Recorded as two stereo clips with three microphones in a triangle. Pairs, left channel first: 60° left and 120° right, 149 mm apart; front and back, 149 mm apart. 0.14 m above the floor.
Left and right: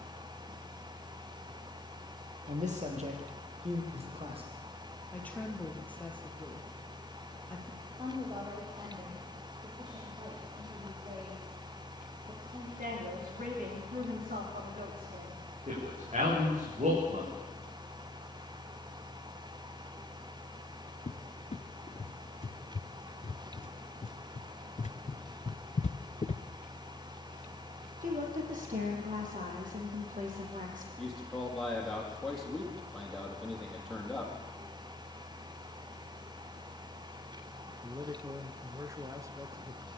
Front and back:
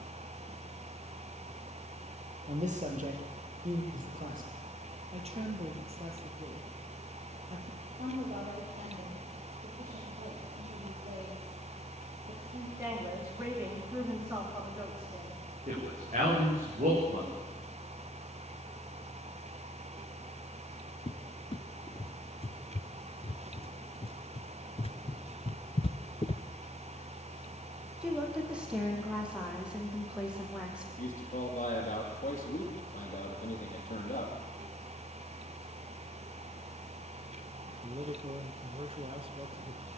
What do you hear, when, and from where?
2.5 s a man speaking: 150° right, 4 m; by 4.6 s 170° right, 5 m
5.1 s a woman speaking: 140° left, 3 m
7.8 s a woman speaking: straight behind, 5 m
12.8 s a woman speaking: 110° right, 9.5 m
15.7 s a man speaking: 160° right, 6.5 m
21.1 s a cupboard door: 40° left, 0.8 m
28.0 s a woman speaking: 95° right, 5 m
31.0 s a man speaking: 30° right, 5 m
37.7 s a man speaking: 175° right, 1.3 m